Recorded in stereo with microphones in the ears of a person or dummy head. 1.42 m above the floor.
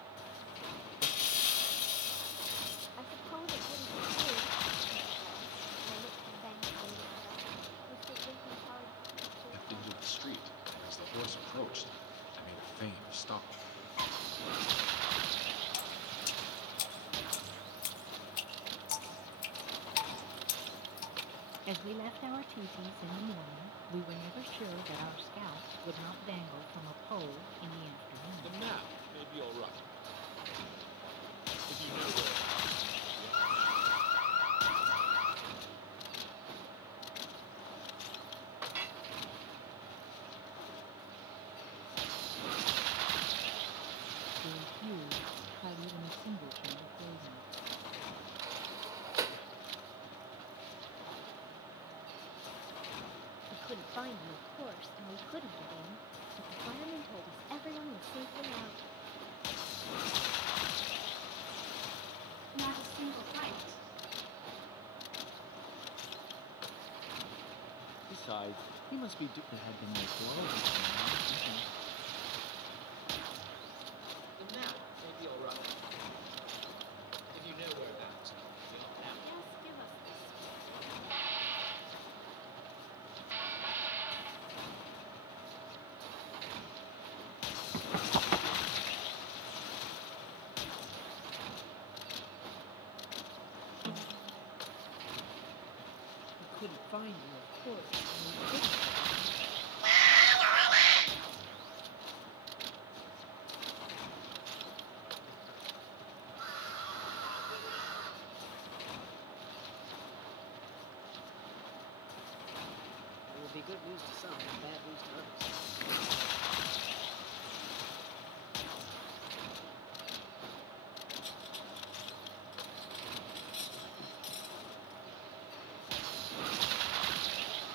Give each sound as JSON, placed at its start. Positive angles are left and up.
{"t": 1.0, "sound": "breaking glass", "side_deg": 50, "distance_m": 2.5}
{"t": 3.0, "sound": "a woman speaking", "side_deg": 5, "distance_m": 1.0}
{"t": 9.5, "sound": "a man speaking", "side_deg": 85, "distance_m": 3.0}
{"t": 13.5, "sound": "breathing", "side_deg": 65, "distance_m": 5.0}
{"t": 15.7, "sound": "dripping", "side_deg": 55, "distance_m": 3.5}
{"t": 21.7, "sound": "a woman speaking", "side_deg": -40, "distance_m": 0.7}
{"t": 28.4, "sound": "a man speaking", "side_deg": -40, "distance_m": 0.5}
{"t": 33.3, "sound": "an alarm", "side_deg": 45, "distance_m": 2.5}
{"t": 38.6, "sound": "a clink", "side_deg": -10, "distance_m": 0.9}
{"t": 44.4, "sound": "a woman speaking", "side_deg": -50, "distance_m": 0.8}
{"t": 48.4, "sound": "a sliding door", "side_deg": -15, "distance_m": 2.0}
{"t": 53.5, "sound": "a woman speaking", "side_deg": 0, "distance_m": 1.0}
{"t": 62.5, "sound": "a woman speaking", "side_deg": -75, "distance_m": 3.5}
{"t": 68.1, "sound": "a man speaking", "side_deg": 30, "distance_m": 0.5}
{"t": 69.5, "sound": "a man speaking", "side_deg": 85, "distance_m": 0.6}
{"t": 74.4, "sound": "a man speaking", "side_deg": -60, "distance_m": 4.5}
{"t": 79.2, "sound": "a woman speaking", "side_deg": 65, "distance_m": 3.0}
{"t": 81.0, "sound": "dishes clattering", "side_deg": -10, "distance_m": 1.5}
{"t": 87.7, "sound": "running footsteps", "side_deg": -55, "distance_m": 5.5}
{"t": 93.8, "sound": "a snare drum", "side_deg": -40, "distance_m": 2.5}
{"t": 96.4, "sound": "a woman speaking", "side_deg": 35, "distance_m": 1.7}
{"t": 99.8, "sound": "a shout", "side_deg": -80, "distance_m": 0.6}
{"t": 106.4, "sound": "a scream", "side_deg": -85, "distance_m": 6.5}
{"t": 113.3, "sound": "a man speaking", "side_deg": -15, "distance_m": 0.8}
{"t": 115.8, "sound": "chopping", "side_deg": 15, "distance_m": 0.8}
{"t": 121.2, "sound": "cutlery clinking", "side_deg": 40, "distance_m": 1.8}